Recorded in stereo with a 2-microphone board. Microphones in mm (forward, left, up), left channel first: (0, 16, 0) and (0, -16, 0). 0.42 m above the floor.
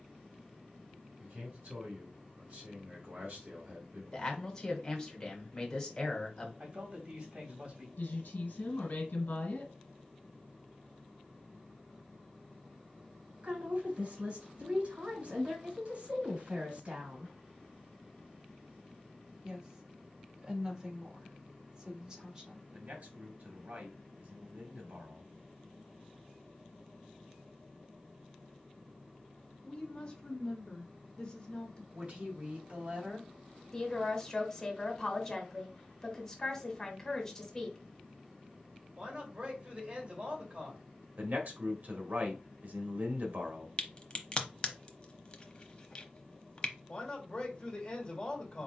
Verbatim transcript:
I came to tell you I'm seeing that Glassdale had been... The Admiralty of Amsterdam made this error of... I felt that these things must be... Did you tease him or make him buy it? I've gone over this list three times and there isn't a single Ferris down. Yes, and nothing more, said Natasha. The next group to the right is Lindenborough. We must remember, this is not the... Would he read the letter? Theodora stroked Saber apologetically, but could scarcely find courage to speak. Why not break through the ends of all the cards? The next group to the right is in Lindenborough. Why not break through the ends of all the cards?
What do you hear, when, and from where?
1.2 s a man speaking: 60° right (ahead or behind), 1.5 m
4.1 s a man speaking: 20° left (ahead or behind), 1.4 m
6.6 s a man speaking: 40° right (ahead or behind), 2 m
8.0 s a woman speaking: 65° left (ahead or behind), 1.9 m
13.4 s a woman speaking: 35° right (ahead or behind), 3 m
19.4 s a woman speaking: 20° right (ahead or behind), 1.4 m
22.7 s a man speaking: 55° right (ahead or behind), 2.5 m
29.6 s a woman speaking: 30° left (ahead or behind), 1.3 m
31.9 s a woman speaking: 45° right (ahead or behind), 2 m
33.7 s a woman speaking: 15° left (ahead or behind), 1.4 m
39.0 s a man speaking: 35° right (ahead or behind), 2 m
41.2 s a man speaking: 55° right (ahead or behind), 1.3 m
43.8 s a crack: 30° left (ahead or behind), 0.7 m
46.9 s a man speaking: 35° left (ahead or behind), 1.8 m